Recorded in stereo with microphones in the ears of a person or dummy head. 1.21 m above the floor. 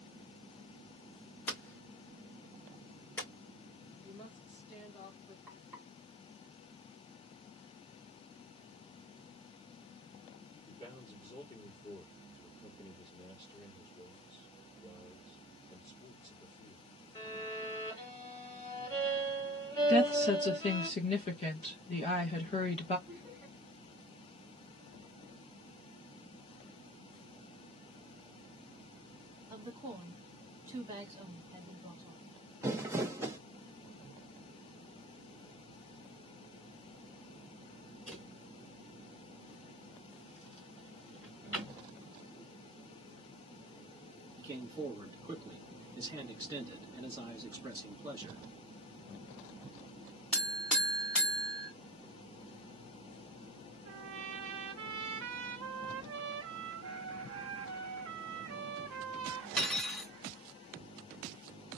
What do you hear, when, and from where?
1.5 s hammering: 10° left (ahead or behind), 1.3 m
4.0 s a woman speaking: 30° left (ahead or behind), 1.5 m
5.5 s frying: 5° right (ahead or behind), 2.5 m
10.7 s a man speaking: 20° left (ahead or behind), 3 m
17.1 s a violin: 20° left (ahead or behind), 2.5 m
19.9 s a woman speaking: 35° left (ahead or behind), 1.6 m
23.1 s laughter: 20° left (ahead or behind), 2 m
29.5 s a woman speaking: 15° right (ahead or behind), 1.8 m
32.6 s crumpling: 20° right (ahead or behind), 0.6 m
38.1 s a drawer: 5° right (ahead or behind), 2.5 m
44.4 s a man speaking: 20° right (ahead or behind), 1.9 m
50.3 s a buzzer: 5° left (ahead or behind), 1.7 m
53.9 s a trumpet: 70° right (ahead or behind), 0.7 m
59.6 s cutlery clinking: centre (ahead or behind), 1.0 m